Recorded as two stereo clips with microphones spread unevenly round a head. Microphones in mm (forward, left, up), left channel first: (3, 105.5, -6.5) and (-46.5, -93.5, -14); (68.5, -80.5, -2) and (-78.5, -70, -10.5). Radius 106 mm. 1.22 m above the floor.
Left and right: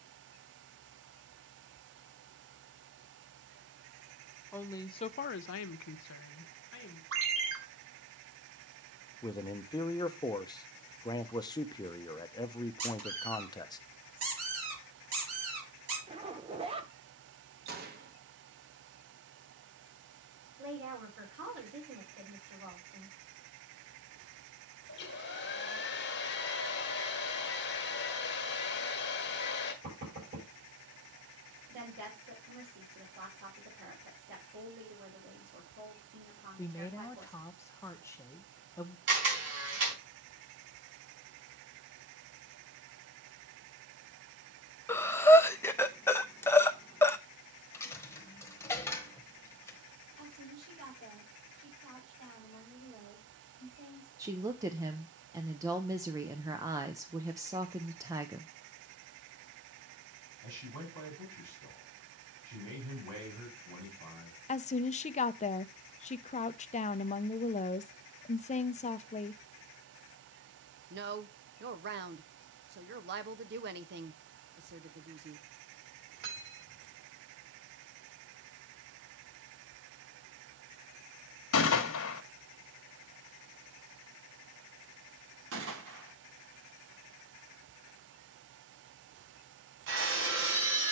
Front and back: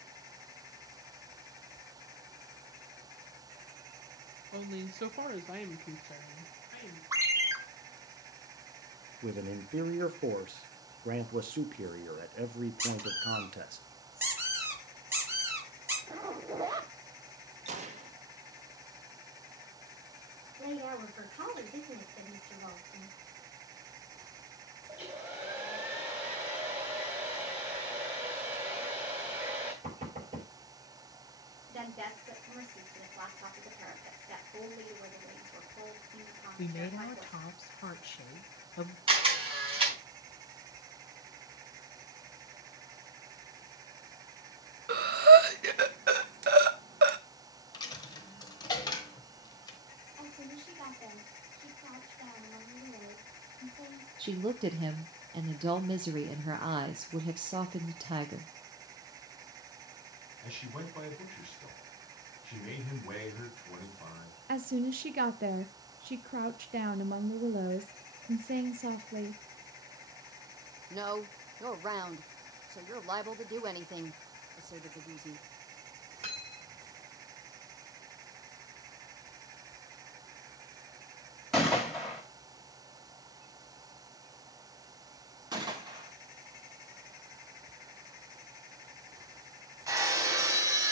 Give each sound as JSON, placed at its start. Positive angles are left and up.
{"t": 4.5, "sound": "a woman speaking", "azimuth_deg": 160, "distance_m": 0.9}
{"t": 7.1, "sound": "a ringtone", "azimuth_deg": -115, "distance_m": 1.7}
{"t": 9.2, "sound": "a man speaking", "azimuth_deg": 145, "distance_m": 0.7}
{"t": 12.8, "sound": "a squeak", "azimuth_deg": -110, "distance_m": 5.0}
{"t": 16.1, "sound": "a zipper", "azimuth_deg": -140, "distance_m": 0.9}
{"t": 17.7, "sound": "a gunshot", "azimuth_deg": -145, "distance_m": 1.3}
{"t": 20.6, "sound": "a woman speaking", "azimuth_deg": -130, "distance_m": 4.5}
{"t": 24.9, "sound": "a hair dryer", "azimuth_deg": 95, "distance_m": 1.3}
{"t": 29.8, "sound": "knocking", "azimuth_deg": -140, "distance_m": 6.0}
{"t": 31.7, "sound": "a woman speaking", "azimuth_deg": -135, "distance_m": 4.0}
{"t": 36.6, "sound": "a woman speaking", "azimuth_deg": 0, "distance_m": 0.8}
{"t": 39.1, "sound": "a camera shutter", "azimuth_deg": -135, "distance_m": 4.5}
{"t": 44.9, "sound": "breathing", "azimuth_deg": 155, "distance_m": 0.6}
{"t": 47.7, "sound": "a dropped coin", "azimuth_deg": 15, "distance_m": 1.1}
{"t": 50.2, "sound": "a woman speaking", "azimuth_deg": -125, "distance_m": 4.0}
{"t": 54.2, "sound": "a woman speaking", "azimuth_deg": -165, "distance_m": 0.6}
{"t": 60.4, "sound": "a man speaking", "azimuth_deg": -105, "distance_m": 4.0}
{"t": 64.5, "sound": "a woman speaking", "azimuth_deg": 135, "distance_m": 0.5}
{"t": 70.9, "sound": "a woman speaking", "azimuth_deg": -125, "distance_m": 0.7}
{"t": 76.2, "sound": "cutlery clinking", "azimuth_deg": -140, "distance_m": 4.0}
{"t": 81.5, "sound": "a gunshot", "azimuth_deg": 85, "distance_m": 1.4}
{"t": 85.5, "sound": "a gunshot", "azimuth_deg": -125, "distance_m": 1.9}
{"t": 89.9, "sound": "breaking glass", "azimuth_deg": -120, "distance_m": 2.5}